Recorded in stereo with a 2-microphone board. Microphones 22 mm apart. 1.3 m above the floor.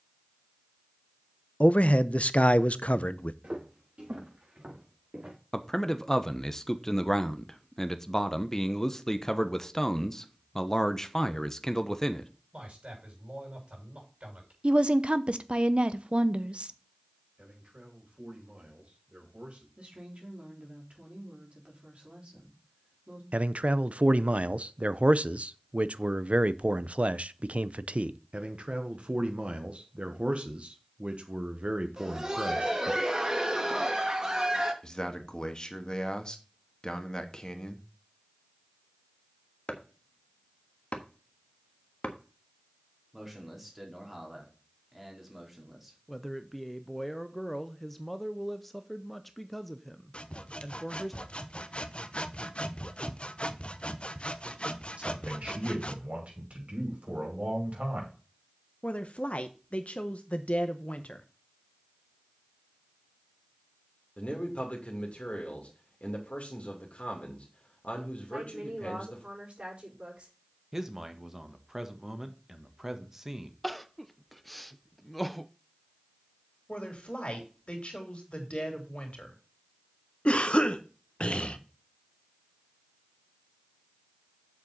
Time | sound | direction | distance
1.6 | a man speaking | 85° left | 0.6 m
3.4 | footsteps | 50° right (ahead or behind) | 5 m
5.5 | a man speaking | 25° left (ahead or behind) | 0.9 m
12.5 | a man speaking | 60° right (ahead or behind) | 6 m
14.6 | a woman speaking | 55° right (ahead or behind) | 0.8 m
17.4 | a man speaking | 60° right (ahead or behind) | 5.5 m
19.8 | a woman speaking | 55° right (ahead or behind) | 4 m
23.3 | a man speaking | 75° right (ahead or behind) | 0.6 m
28.3 | a man speaking | 65° right (ahead or behind) | 1.1 m
32.0 | laughter | 25° right (ahead or behind) | 2 m
34.8 | a man speaking | 30° left (ahead or behind) | 1.5 m
39.7 | chopping | 70° left (ahead or behind) | 1.3 m
43.1 | a man speaking | 5° right (ahead or behind) | 3.5 m
46.1 | a man speaking | 10° left (ahead or behind) | 0.6 m
50.1 | sawing | 60° left (ahead or behind) | 0.8 m
55.0 | a man speaking | 70° right (ahead or behind) | 5.5 m
58.8 | a woman speaking | 70° left (ahead or behind) | 0.7 m
64.2 | a man speaking | 80° left | 2.5 m
68.3 | a woman speaking | 65° right (ahead or behind) | 4.5 m
70.7 | a man speaking | 20° right (ahead or behind) | 1.4 m
73.6 | crying | centre (ahead or behind) | 0.5 m
76.7 | a woman speaking | 55° left (ahead or behind) | 3 m
80.2 | a cough | 55° left (ahead or behind) | 1.1 m